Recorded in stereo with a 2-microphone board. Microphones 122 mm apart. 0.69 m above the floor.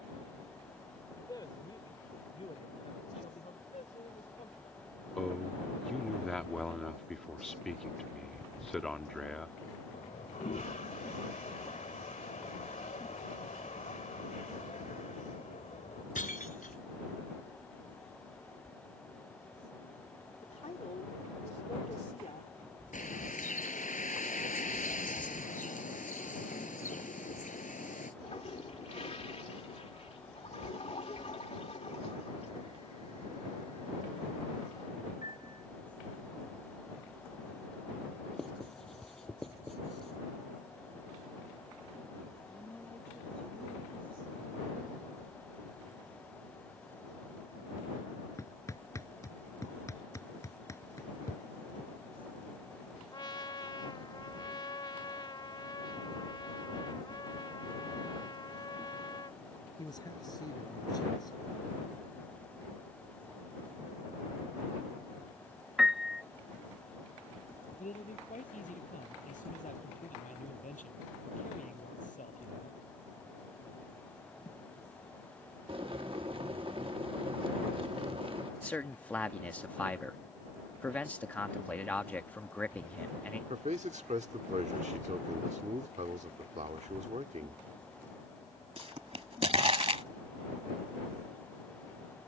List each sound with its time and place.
1.2 s a man speaking: 30° left (ahead or behind); by 4.8 s 75° left (ahead or behind)
5.2 s a man speaking: 5° left (ahead or behind)
9.9 s a toilet flushing: 70° left (ahead or behind)
16.1 s breaking glass: 85° left
20.4 s a woman speaking: 65° left (ahead or behind)
22.9 s a bird: 80° left
28.2 s a toilet flushing: 55° left (ahead or behind)
35.2 s a piano: 75° left (ahead or behind)
38.3 s writing: 5° left (ahead or behind)
42.5 s a woman speaking: 10° left (ahead or behind)
48.4 s hammering: 25° left (ahead or behind)
53.1 s a trumpet: 35° left (ahead or behind)
59.8 s a man speaking: 30° left (ahead or behind)
65.8 s a piano: 5° right (ahead or behind)
67.8 s a man speaking: 80° left
74.4 s a thud: 40° left (ahead or behind)
75.7 s boiling: 45° right (ahead or behind)
78.6 s a man speaking: 10° left (ahead or behind)
83.5 s a man speaking: 65° right (ahead or behind)
88.8 s a pop: 50° right (ahead or behind)